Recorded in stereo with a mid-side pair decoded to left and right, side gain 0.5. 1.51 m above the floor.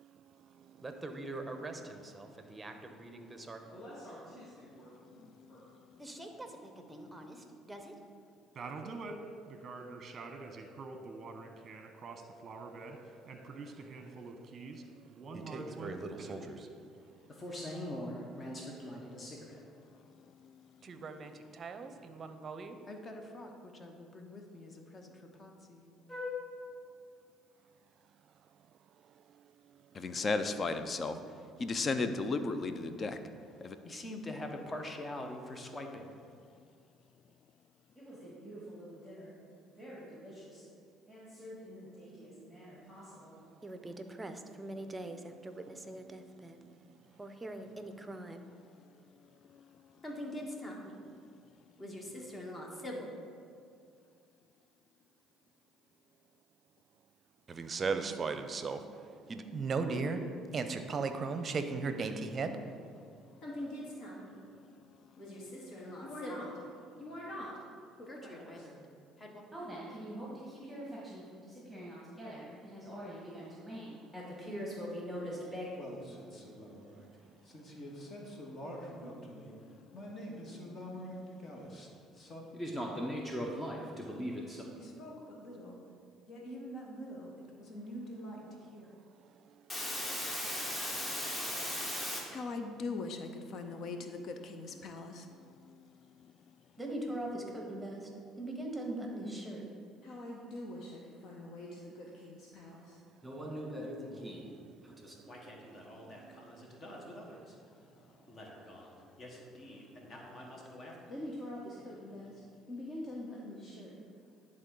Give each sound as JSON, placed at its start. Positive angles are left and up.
{"t": 0.8, "sound": "a man speaking", "azimuth_deg": -15, "distance_m": 0.8}
{"t": 3.7, "sound": "a woman speaking", "azimuth_deg": 40, "distance_m": 2.0}
{"t": 6.0, "sound": "a woman speaking", "azimuth_deg": 0, "distance_m": 1.0}
{"t": 8.6, "sound": "a man speaking", "azimuth_deg": -40, "distance_m": 0.8}
{"t": 15.3, "sound": "a man speaking", "azimuth_deg": -25, "distance_m": 0.7}
{"t": 17.3, "sound": "a man speaking", "azimuth_deg": 30, "distance_m": 1.0}
{"t": 20.8, "sound": "a woman speaking", "azimuth_deg": -35, "distance_m": 0.6}
{"t": 22.9, "sound": "a woman speaking", "azimuth_deg": 35, "distance_m": 1.0}
{"t": 26.1, "sound": "a flute", "azimuth_deg": 20, "distance_m": 2.0}
{"t": 29.9, "sound": "a man speaking", "azimuth_deg": 40, "distance_m": 0.5}
{"t": 33.9, "sound": "a man speaking", "azimuth_deg": 30, "distance_m": 0.9}
{"t": 38.0, "sound": "a woman speaking", "azimuth_deg": 10, "distance_m": 2.5}
{"t": 43.6, "sound": "a woman speaking", "azimuth_deg": -15, "distance_m": 0.6}
{"t": 50.0, "sound": "a woman speaking", "azimuth_deg": 30, "distance_m": 1.5}
{"t": 57.5, "sound": "a man speaking", "azimuth_deg": -30, "distance_m": 0.5}
{"t": 59.5, "sound": "a man speaking", "azimuth_deg": -40, "distance_m": 0.6}
{"t": 63.4, "sound": "a woman speaking", "azimuth_deg": 70, "distance_m": 2.5}
{"t": 66.0, "sound": "a woman speaking", "azimuth_deg": 55, "distance_m": 1.2}
{"t": 68.1, "sound": "a woman speaking", "azimuth_deg": 30, "distance_m": 1.3}
{"t": 69.5, "sound": "a woman speaking", "azimuth_deg": 0, "distance_m": 1.8}
{"t": 74.1, "sound": "a woman speaking", "azimuth_deg": 20, "distance_m": 2.0}
{"t": 75.8, "sound": "a man speaking", "azimuth_deg": 45, "distance_m": 1.7}
{"t": 82.5, "sound": "a man speaking", "azimuth_deg": 20, "distance_m": 0.8}
{"t": 84.7, "sound": "a woman speaking", "azimuth_deg": 60, "distance_m": 1.7}
{"t": 89.7, "sound": "a hiss", "azimuth_deg": 25, "distance_m": 1.6}
{"t": 92.3, "sound": "a woman speaking", "azimuth_deg": 60, "distance_m": 0.6}
{"t": 96.8, "sound": "a woman speaking", "azimuth_deg": 0, "distance_m": 1.5}
{"t": 100.0, "sound": "a woman speaking", "azimuth_deg": 65, "distance_m": 0.8}
{"t": 103.2, "sound": "a man speaking", "azimuth_deg": -5, "distance_m": 2.0}
{"t": 105.2, "sound": "a man speaking", "azimuth_deg": 45, "distance_m": 1.4}
{"t": 111.1, "sound": "a woman speaking", "azimuth_deg": 30, "distance_m": 0.9}